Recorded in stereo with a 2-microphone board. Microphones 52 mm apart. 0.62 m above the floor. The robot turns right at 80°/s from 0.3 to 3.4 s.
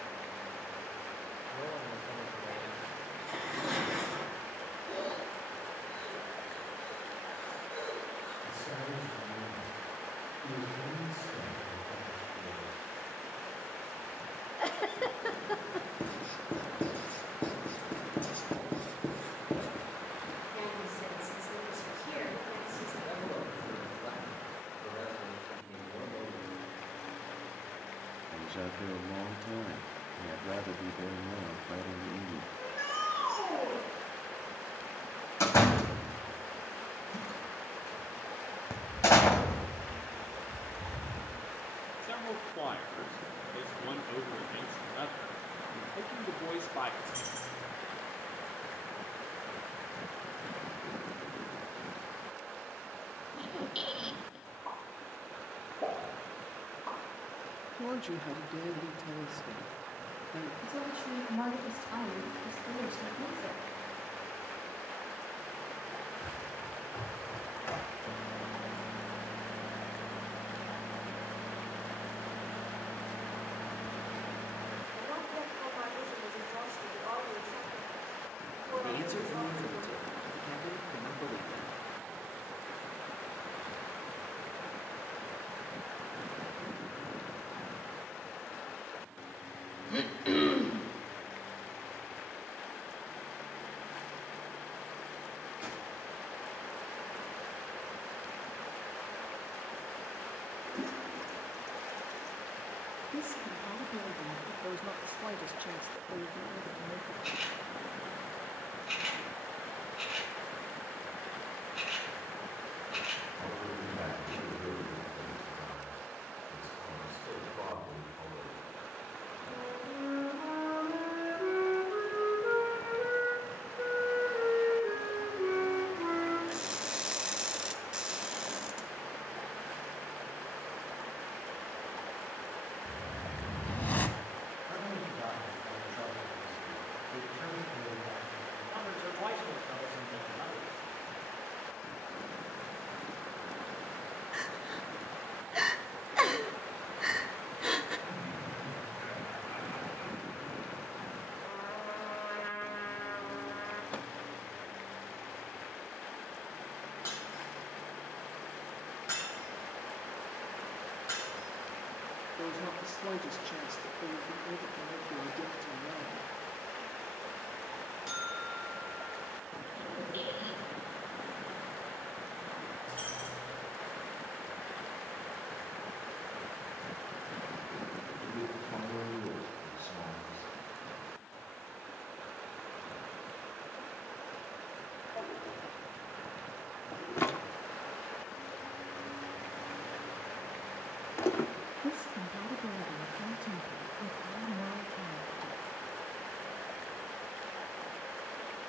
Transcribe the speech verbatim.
Andy says his name is here. Yes, he's the envelope is in the flat. The residence became more lonely. I was out there a long time, and I'd rather be there now fighting the Indians. Several choirs, placed one over against another, making the boys fight. Marjorie had a dandy telescope. And I told the tree if Margaret was tired, just leave her so I use it. Had not yet called my vision was exhausted, the ardor of sacrifice. Before the answer from the affirmative, but the captain could not believe them. This had all go well if there was not the slightest chance that they would be able to make it. Oliver leaned back to cheerily and closed his eyes. His arms still throbbing all over. Suddenly he got up, having troubles with his feet. They turned to pay him back. Numbers are twice more troublesome than numbers. There was not the slightest chance that they would be able to make their identity known. You get the final note of song to sing. This compatibility of ill temper with high moral character.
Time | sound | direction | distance
1.5 | a man speaking | 85° left | 2.5 m
3.1 | tearing paper | 25° left (ahead or behind) | 8 m
4.9 | breathing | 35° left (ahead or behind) | 4.5 m
8.4 | a man speaking | 85° left | 9 m
14.6 | a giggle | 20° left (ahead or behind) | 0.7 m
16.0 | writing | 35° left (ahead or behind) | 1.9 m
20.5 | a woman speaking | 75° left (ahead or behind) | 9 m
23.0 | a man speaking | 65° left (ahead or behind) | 8.5 m
28.3 | a man speaking | 15° right (ahead or behind) | 1.0 m
32.5 | a shout | 55° left (ahead or behind) | 7 m
35.4 | a door slam | 70° left (ahead or behind) | 2 m
42.0 | a man speaking | 35° left (ahead or behind) | 1.0 m
47.0 | a dropped coin | 50° right (ahead or behind) | 8.5 m
53.3 | a squeak | 15° right (ahead or behind) | 0.6 m
54.6 | a pop | 15° left (ahead or behind) | 7.5 m
57.8 | a woman speaking | 10° right (ahead or behind) | 0.8 m
60.6 | a woman speaking | 25° right (ahead or behind) | 2.5 m
66.2 | running footsteps | 60° left (ahead or behind) | 8.5 m
68.1 | a microwave | 25° left (ahead or behind) | 0.6 m
75.0 | a woman speaking | 60° right (ahead or behind) | 2.5 m
78.8 | a man speaking | 45° left (ahead or behind) | 1.4 m
89.9 | throat clearing | 20° left (ahead or behind) | 1.5 m
95.6 | a gunshot | 30° right (ahead or behind) | 6 m
100.7 | a toilet flushing | 80° right | 2.5 m
103.1 | a woman speaking | 40° left (ahead or behind) | 1.4 m
104.6 | a woman speaking | 30° right (ahead or behind) | 0.6 m
107.2 | a camera shutter | 10° right (ahead or behind) | 4.5 m
113.4 | a man speaking | 45° right (ahead or behind) | 9 m
119.5 | a flute | 35° right (ahead or behind) | 7 m
126.5 | crushing | 15° right (ahead or behind) | 1.0 m
132.8 | a whoosh | 40° left (ahead or behind) | 0.5 m
134.7 | a man speaking | 35° right (ahead or behind) | 9 m
138.7 | a man speaking | 45° right (ahead or behind) | 4.5 m
144.3 | crying | 15° right (ahead or behind) | 0.8 m
148.1 | laughter | 70° left (ahead or behind) | 6.5 m
151.4 | a trumpet | 60° left (ahead or behind) | 1.7 m
153.9 | a microwave | 25° left (ahead or behind) | 0.5 m
157.1 | breaking glass | 70° left (ahead or behind) | 5 m
162.4 | a woman speaking | 15° left (ahead or behind) | 1.2 m
168.1 | a buzzer | 10° right (ahead or behind) | 5.5 m
169.7 | a squeak | 45° right (ahead or behind) | 1.6 m
172.9 | a dropped coin | 30° left (ahead or behind) | 5 m
178.2 | a man speaking | 45° left (ahead or behind) | 3.5 m
185.2 | a drawer | 55° left (ahead or behind) | 0.7 m
191.8 | a woman speaking | 25° right (ahead or behind) | 0.6 m